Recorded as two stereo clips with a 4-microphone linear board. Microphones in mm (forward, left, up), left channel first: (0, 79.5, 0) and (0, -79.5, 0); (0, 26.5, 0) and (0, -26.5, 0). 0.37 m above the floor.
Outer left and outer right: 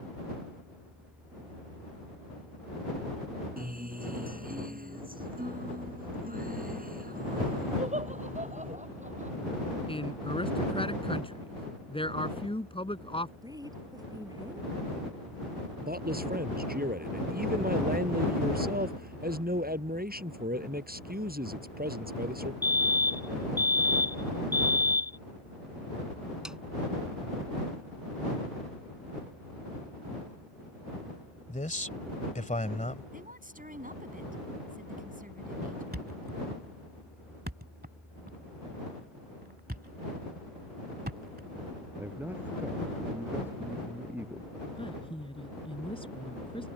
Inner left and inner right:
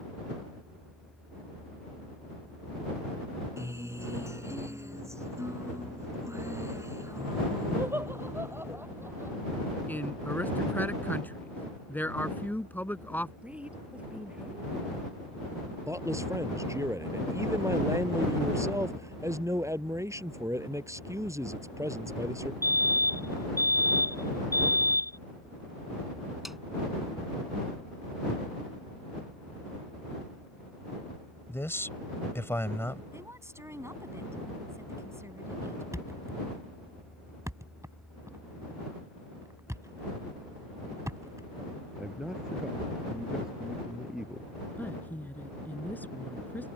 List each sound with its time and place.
3.6 s a guitar: 65° right (ahead or behind)
7.8 s laughter: 50° right (ahead or behind)
9.9 s a man speaking: 35° left (ahead or behind)
13.4 s a woman speaking: 25° right (ahead or behind)
15.9 s a man speaking: 70° right (ahead or behind)
22.6 s a fire alarm: 60° right (ahead or behind)
26.4 s a snare drum: 5° right (ahead or behind)
31.5 s a man speaking: 50° left (ahead or behind)
33.1 s a woman speaking: 60° right (ahead or behind)
35.9 s a thud: 80° right
42.0 s a man speaking: 10° right (ahead or behind)
44.8 s a woman speaking: 35° left (ahead or behind)